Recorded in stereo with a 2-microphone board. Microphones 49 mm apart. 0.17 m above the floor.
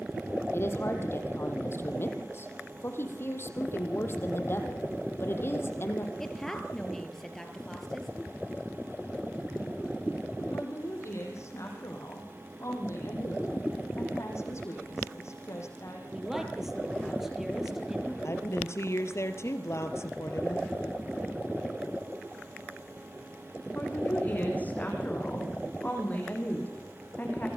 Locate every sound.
0.5 s a woman speaking: 50° left (ahead or behind), 5 m
6.2 s a woman speaking: 10° left (ahead or behind), 3.5 m
10.5 s a woman speaking: 70° left (ahead or behind), 9 m
16.1 s a woman speaking: 10° right (ahead or behind), 5 m
18.2 s a woman speaking: 65° left (ahead or behind), 3 m
23.8 s a woman speaking: 35° left (ahead or behind), 9.5 m